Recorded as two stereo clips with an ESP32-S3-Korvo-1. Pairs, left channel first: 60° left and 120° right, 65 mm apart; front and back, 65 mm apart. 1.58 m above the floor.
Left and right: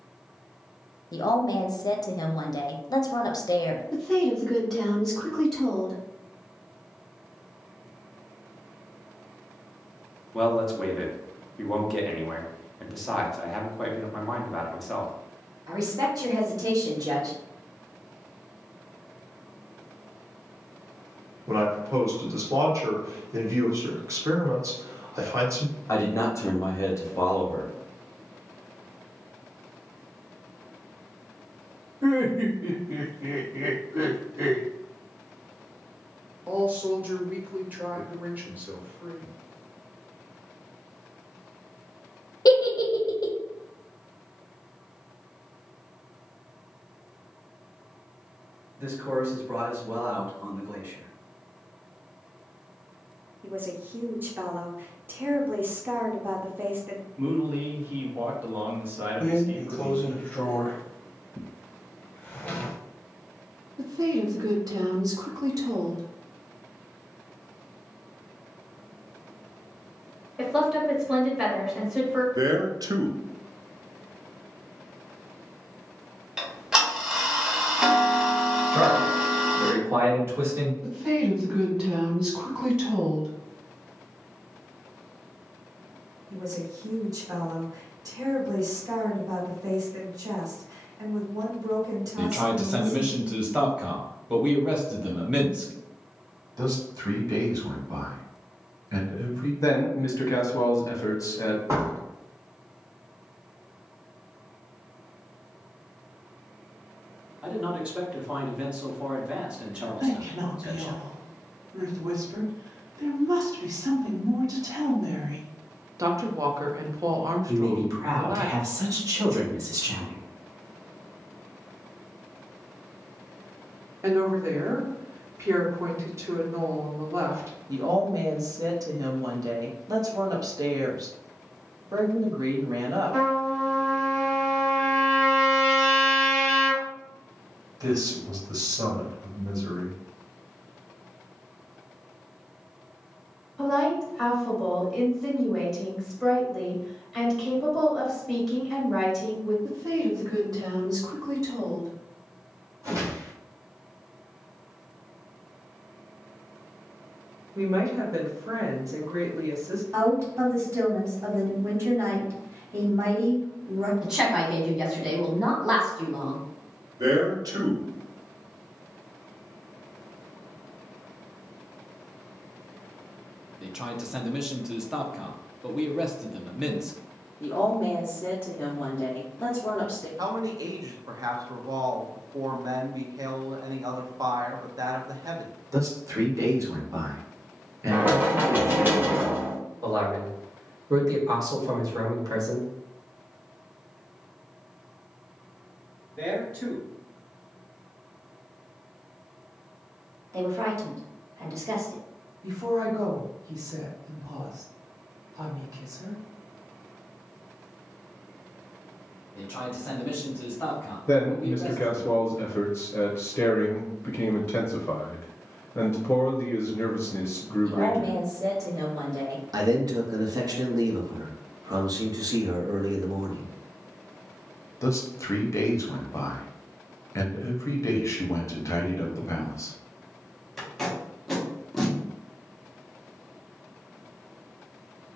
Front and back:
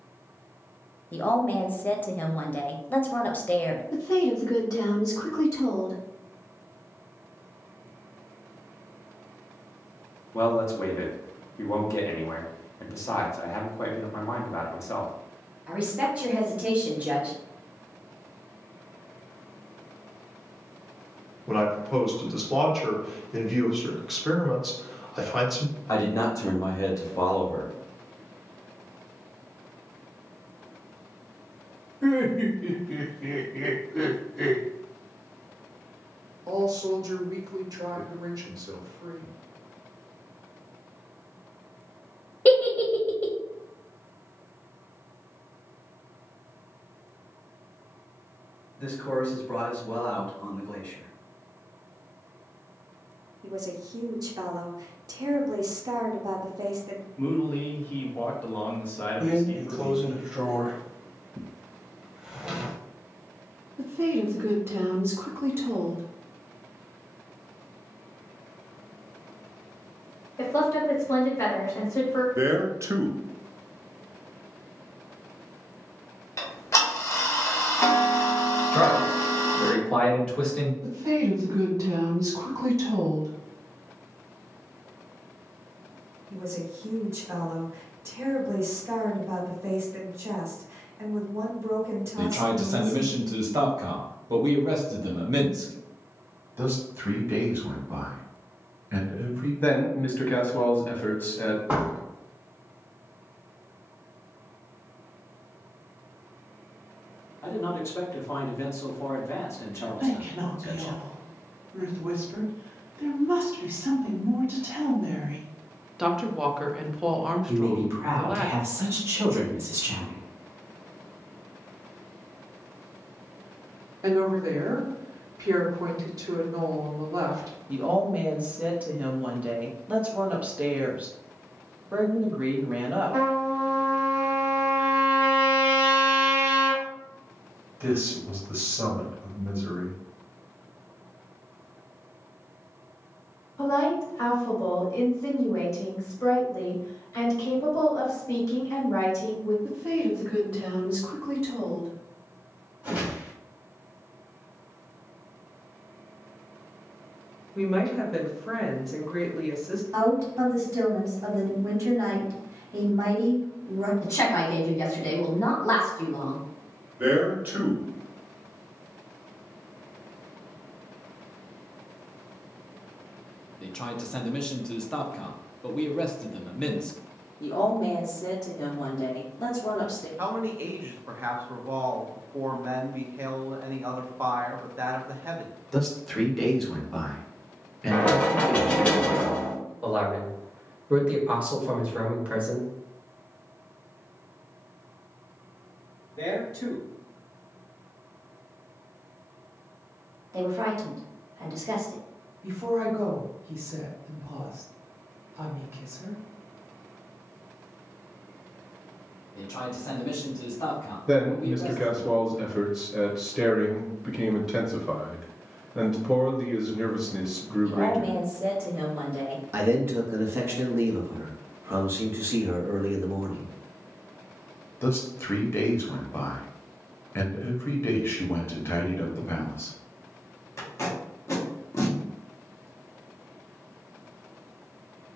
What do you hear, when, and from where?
1.1 s a woman speaking: 60° left, 0.5 m
3.9 s a woman speaking: 25° right, 1.2 m
10.3 s a man speaking: 30° right, 0.8 m
15.7 s a woman speaking: 110° right, 1.3 m
21.5 s a man speaking: 95° right, 1.0 m
25.9 s a man speaking: 25° left, 0.9 m
32.0 s laughter: 90° right, 0.8 m
36.5 s a man speaking: 175° left, 1.0 m
42.5 s a giggle: 60° left, 0.5 m
48.8 s a man speaking: 65° right, 1.3 m
53.4 s a woman speaking: straight behind, 0.7 m
57.2 s a man speaking: 60° right, 0.9 m
59.2 s a drawer: 110° left, 0.7 m
63.8 s a woman speaking: 130° right, 0.8 m
70.4 s a woman speaking: 40° right, 1.3 m
72.3 s a man speaking: 135° right, 0.5 m
76.4 s ticking: 40° right, 0.6 m
78.7 s a man speaking: 75° right, 1.2 m
80.8 s a woman speaking: 165° left, 1.2 m
86.3 s a woman speaking: 135° right, 1.5 m
92.2 s a man speaking: 165° left, 1.0 m
96.6 s a man speaking: 130° right, 1.5 m
99.6 s a man speaking: 50° left, 0.8 m
101.7 s a door slam: 120° right, 1.1 m
107.4 s a man speaking: 45° right, 1.0 m
110.0 s a woman speaking: 125° right, 1.1 m
116.0 s a woman speaking: 100° right, 0.5 m
117.5 s a woman speaking: 140° right, 1.4 m
124.0 s a woman speaking: 165° right, 0.9 m
127.7 s a woman speaking: 115° right, 0.8 m
133.1 s a trumpet: 165° left, 1.5 m
137.8 s a man speaking: 130° right, 1.4 m
143.6 s a woman speaking: 35° right, 1.3 m
149.6 s a woman speaking: 120° right, 1.3 m
152.8 s a whoosh: 120° right, 1.5 m
157.6 s a woman speaking: 90° right, 1.0 m
159.9 s a woman speaking: 155° right, 1.3 m
164.0 s a woman speaking: 40° right, 1.5 m
167.0 s a man speaking: 120° right, 1.2 m
173.6 s a man speaking: 55° right, 0.5 m
177.4 s a woman speaking: 5° left, 0.7 m
180.2 s a man speaking: 130° right, 0.6 m
185.7 s a man speaking: 85° right, 1.0 m
187.9 s knocking: 70° right, 0.7 m
189.8 s a man speaking: 115° right, 1.1 m
196.2 s a man speaking: 20° right, 1.1 m
200.3 s a woman speaking: 150° right, 1.1 m
202.4 s a woman speaking: 135° right, 1.4 m
209.3 s a man speaking: straight ahead, 1.0 m
211.1 s a man speaking: 100° left, 0.6 m
217.6 s a woman speaking: 125° right, 1.4 m
219.5 s a man speaking: 130° right, 0.7 m
224.8 s a man speaking: 40° left, 0.7 m
230.6 s tape being pulled: 25° right, 0.8 m